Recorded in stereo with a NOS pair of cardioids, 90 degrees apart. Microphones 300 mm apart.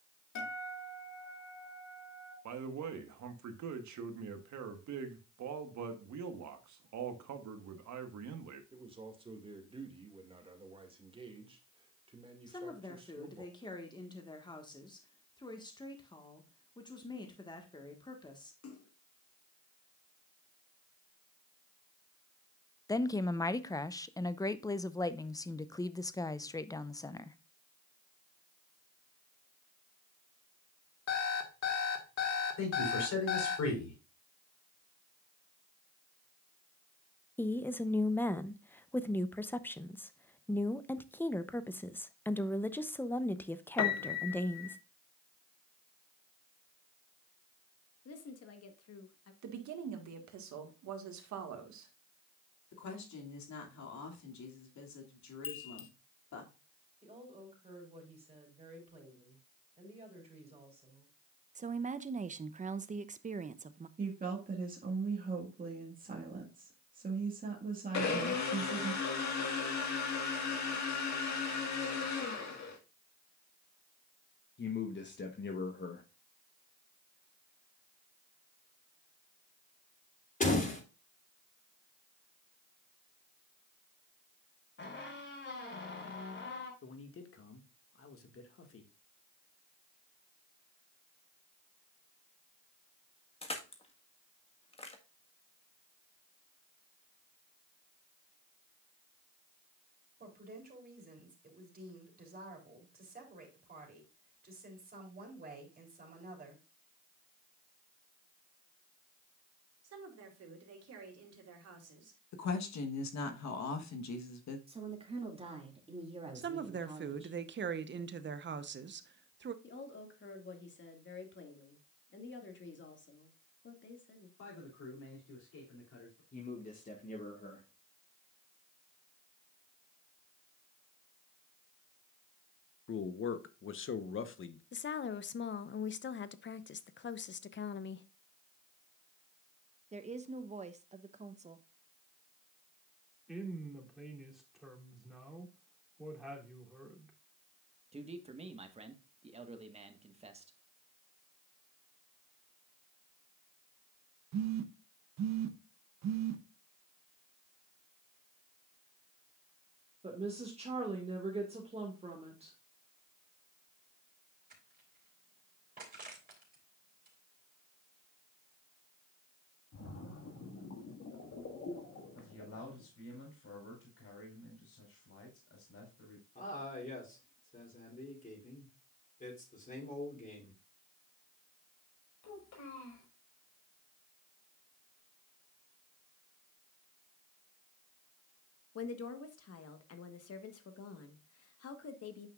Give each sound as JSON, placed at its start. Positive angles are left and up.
{"t": 0.3, "sound": "a guitar", "azimuth_deg": 65, "distance_m": 4.5}
{"t": 2.5, "sound": "a man speaking", "azimuth_deg": -65, "distance_m": 1.5}
{"t": 8.7, "sound": "a man speaking", "azimuth_deg": -15, "distance_m": 2.0}
{"t": 12.5, "sound": "a woman speaking", "azimuth_deg": 15, "distance_m": 1.5}
{"t": 18.6, "sound": "a splash", "azimuth_deg": 50, "distance_m": 1.9}
{"t": 22.9, "sound": "a woman speaking", "azimuth_deg": 10, "distance_m": 0.6}
{"t": 31.1, "sound": "an alarm clock", "azimuth_deg": 60, "distance_m": 1.7}
{"t": 32.6, "sound": "a man speaking", "azimuth_deg": 65, "distance_m": 4.5}
{"t": 37.4, "sound": "a woman speaking", "azimuth_deg": 5, "distance_m": 0.7}
{"t": 43.8, "sound": "a piano", "azimuth_deg": 55, "distance_m": 1.0}
{"t": 48.0, "sound": "a woman speaking", "azimuth_deg": 55, "distance_m": 1.6}
{"t": 49.4, "sound": "a woman speaking", "azimuth_deg": -70, "distance_m": 1.8}
{"t": 52.7, "sound": "a woman speaking", "azimuth_deg": 65, "distance_m": 2.5}
{"t": 55.4, "sound": "a chime", "azimuth_deg": 45, "distance_m": 1.1}
{"t": 57.0, "sound": "a woman speaking", "azimuth_deg": -20, "distance_m": 4.0}
{"t": 61.5, "sound": "a woman speaking", "azimuth_deg": -25, "distance_m": 0.7}
{"t": 64.0, "sound": "a woman speaking", "azimuth_deg": -25, "distance_m": 1.8}
{"t": 67.9, "sound": "a blender", "azimuth_deg": 65, "distance_m": 1.9}
{"t": 74.6, "sound": "a man speaking", "azimuth_deg": 35, "distance_m": 1.1}
{"t": 80.4, "sound": "a door slam", "azimuth_deg": 25, "distance_m": 3.5}
{"t": 84.8, "sound": "a squeak", "azimuth_deg": 40, "distance_m": 3.5}
{"t": 86.8, "sound": "a man speaking", "azimuth_deg": 45, "distance_m": 1.9}
{"t": 93.4, "sound": "crushing", "azimuth_deg": 20, "distance_m": 1.6}
{"t": 100.2, "sound": "a woman speaking", "azimuth_deg": -30, "distance_m": 3.5}
{"t": 109.8, "sound": "a woman speaking", "azimuth_deg": -55, "distance_m": 3.0}
{"t": 112.3, "sound": "a woman speaking", "azimuth_deg": 60, "distance_m": 1.3}
{"t": 114.7, "sound": "a woman speaking", "azimuth_deg": -20, "distance_m": 2.5}
{"t": 116.3, "sound": "a woman speaking", "azimuth_deg": -40, "distance_m": 0.9}
{"t": 119.6, "sound": "a woman speaking", "azimuth_deg": 40, "distance_m": 2.0}
{"t": 124.4, "sound": "a man speaking", "azimuth_deg": 60, "distance_m": 3.0}
{"t": 126.3, "sound": "a man speaking", "azimuth_deg": 30, "distance_m": 1.6}
{"t": 132.9, "sound": "a man speaking", "azimuth_deg": 45, "distance_m": 1.0}
{"t": 134.7, "sound": "a woman speaking", "azimuth_deg": 40, "distance_m": 0.7}
{"t": 139.9, "sound": "a woman speaking", "azimuth_deg": -20, "distance_m": 0.9}
{"t": 143.3, "sound": "a woman speaking", "azimuth_deg": 0, "distance_m": 3.0}
{"t": 147.9, "sound": "a man speaking", "azimuth_deg": -20, "distance_m": 1.4}
{"t": 154.3, "sound": "a phone buzzing", "azimuth_deg": -60, "distance_m": 1.0}
{"t": 160.0, "sound": "a woman speaking", "azimuth_deg": -20, "distance_m": 1.8}
{"t": 164.5, "sound": "crushing", "azimuth_deg": -30, "distance_m": 3.5}
{"t": 169.7, "sound": "a splash", "azimuth_deg": 50, "distance_m": 1.9}
{"t": 172.2, "sound": "a man speaking", "azimuth_deg": 50, "distance_m": 4.0}
{"t": 176.3, "sound": "a man speaking", "azimuth_deg": 25, "distance_m": 3.0}
{"t": 182.2, "sound": "a child speaking", "azimuth_deg": 70, "distance_m": 5.0}
{"t": 188.8, "sound": "a woman speaking", "azimuth_deg": 50, "distance_m": 1.4}